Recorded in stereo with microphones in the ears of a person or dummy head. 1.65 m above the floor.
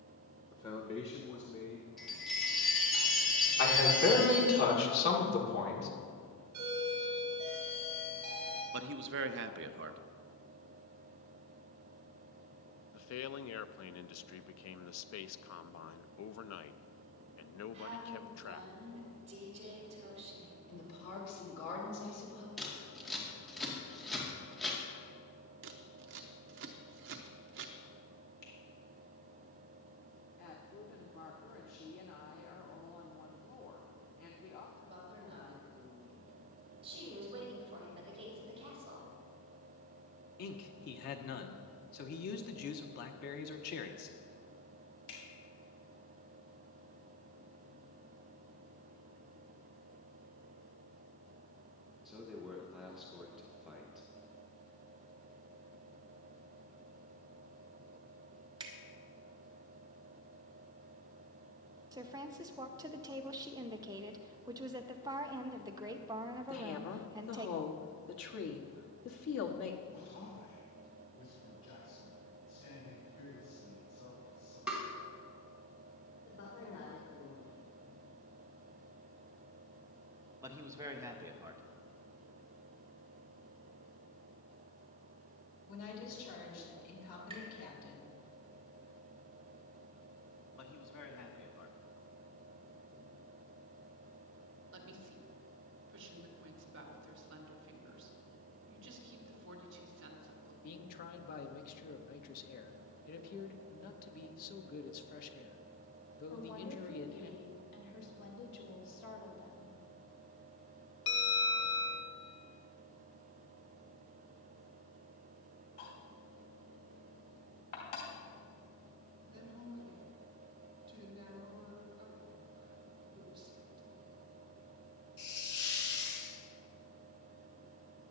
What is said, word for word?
I had barely touched some of the point. But he was very happy at heart. The failing airplane industry became the space combine overnight, and nobody Having kept track. Fun, D J Toshi. In the parks and gardens, I suppose? At Flippin Parker, and she and I are all on one floor, and we often... The butler nodded gloomily. She was waiting for him at the gates of the castle. Ink he had none, so he used the juice of blackberries or cherries. So they were at last going to fight. Sir Francis walked to the table she indicated, which was at the far end of the great barn of a room. The hammer, and the hoe, the tree, the field make... Why? Whispered Jackson, standing curiously at Zelda's side. The butler nodded gloomily. But he was very happy at heart. When I discharged the incompetent captain... But he was very happy at heart. Let me see. Pushing the coins about with her slender fingers. You just keep the forty-two cents up. Being tried by a mixture of nitrous air, it appeared not to be so good as fresh air, though her the injury it had... and her splendid jewels startled them. Then home again, to narrower outlook, Bruce.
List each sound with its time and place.
0.5 s a man speaking: 15° left (ahead or behind), 0.6 m; by 1.9 s 40° left (ahead or behind), 1.5 m
2.0 s a chime: centre (ahead or behind), 3 m
3.6 s a man speaking: 60° left (ahead or behind), 2 m
6.5 s a doorbell: 55° right (ahead or behind), 5 m
8.7 s a man speaking: 60° right (ahead or behind), 0.6 m
12.9 s a man speaking: 75° left (ahead or behind), 0.6 m
17.7 s a woman speaking: 35° right (ahead or behind), 4.5 m
20.7 s a woman speaking: 60° left (ahead or behind), 5 m
22.6 s scissors: centre (ahead or behind), 2 m
25.6 s scissors: 55° right (ahead or behind), 0.6 m
28.4 s a finger snap: 75° left (ahead or behind), 3 m
30.4 s a woman speaking: 50° left (ahead or behind), 1.1 m
34.8 s a woman speaking: 30° right (ahead or behind), 4 m
36.8 s a woman speaking: 30° right (ahead or behind), 4.5 m
40.4 s a man speaking: 50° left (ahead or behind), 0.9 m
45.1 s a finger snap: 60° left (ahead or behind), 4 m
52.0 s a man speaking: centre (ahead or behind), 0.9 m
58.6 s a finger snap: 20° right (ahead or behind), 0.7 m
61.9 s a woman speaking: 20° right (ahead or behind), 0.6 m
66.5 s a woman speaking: 75° left (ahead or behind), 1.5 m
69.9 s a man speaking: 60° left (ahead or behind), 2.5 m
74.7 s tapping: 5° right (ahead or behind), 1.5 m
76.2 s a woman speaking: 65° left (ahead or behind), 2.5 m
80.4 s a man speaking: 15° right (ahead or behind), 1.1 m
85.7 s a woman speaking: 55° left (ahead or behind), 5 m
87.3 s tapping: 30° right (ahead or behind), 2.5 m
90.6 s a man speaking: 70° left (ahead or behind), 1.3 m
94.7 s a woman speaking: 65° right (ahead or behind), 1.5 m
100.6 s a man speaking: 50° left (ahead or behind), 1.0 m
106.3 s a woman speaking: 70° left (ahead or behind), 3 m
111.1 s a bell: 35° left (ahead or behind), 2.0 m
115.8 s cutlery clinking: 55° left (ahead or behind), 2.5 m
119.3 s a woman speaking: 25° right (ahead or behind), 2.5 m
125.2 s a hiss: 30° left (ahead or behind), 1.8 m